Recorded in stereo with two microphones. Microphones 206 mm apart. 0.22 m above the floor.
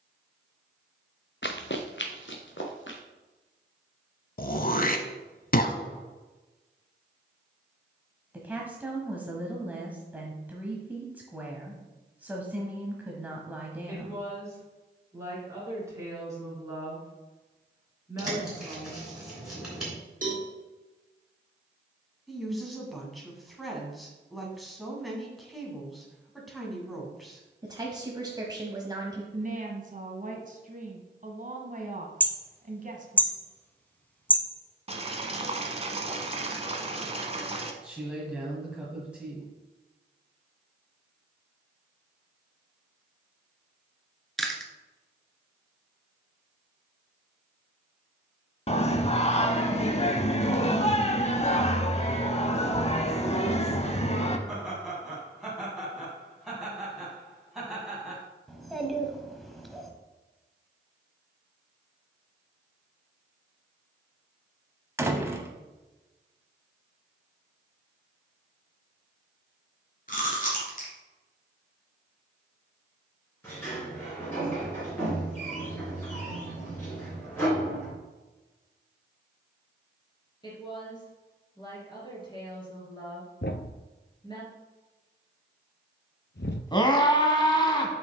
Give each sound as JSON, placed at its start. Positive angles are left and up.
{"t": 1.4, "sound": "running footsteps", "side_deg": 65, "distance_m": 0.8}
{"t": 4.4, "sound": "throat clearing", "side_deg": 45, "distance_m": 0.6}
{"t": 8.3, "sound": "a woman speaking", "side_deg": -10, "distance_m": 1.2}
{"t": 13.9, "sound": "a woman speaking", "side_deg": -15, "distance_m": 3.0}
{"t": 18.2, "sound": "a bird", "side_deg": -5, "distance_m": 3.0}
{"t": 20.2, "sound": "a cowbell", "side_deg": -45, "distance_m": 3.0}
{"t": 22.3, "sound": "a woman speaking", "side_deg": 0, "distance_m": 1.8}
{"t": 27.6, "sound": "a woman speaking", "side_deg": -20, "distance_m": 1.0}
{"t": 29.3, "sound": "a woman speaking", "side_deg": -45, "distance_m": 1.5}
{"t": 32.2, "sound": "hammering", "side_deg": 10, "distance_m": 0.6}
{"t": 34.9, "sound": "boiling", "side_deg": -30, "distance_m": 0.8}
{"t": 37.8, "sound": "a woman speaking", "side_deg": -5, "distance_m": 1.2}
{"t": 44.4, "sound": "chewing", "side_deg": 0, "distance_m": 0.9}
{"t": 48.7, "sound": "singing", "side_deg": 35, "distance_m": 0.6}
{"t": 54.5, "sound": "laughter", "side_deg": 0, "distance_m": 1.8}
{"t": 58.5, "sound": "a child speaking", "side_deg": 0, "distance_m": 1.1}
{"t": 65.0, "sound": "a door slam", "side_deg": -15, "distance_m": 0.8}
{"t": 70.1, "sound": "chewing", "side_deg": 45, "distance_m": 2.0}
{"t": 73.4, "sound": "a sliding door", "side_deg": 10, "distance_m": 3.5}
{"t": 80.4, "sound": "a woman speaking", "side_deg": 25, "distance_m": 3.0}
{"t": 83.4, "sound": "a thud", "side_deg": 65, "distance_m": 0.5}
{"t": 86.7, "sound": "a scream", "side_deg": 25, "distance_m": 1.3}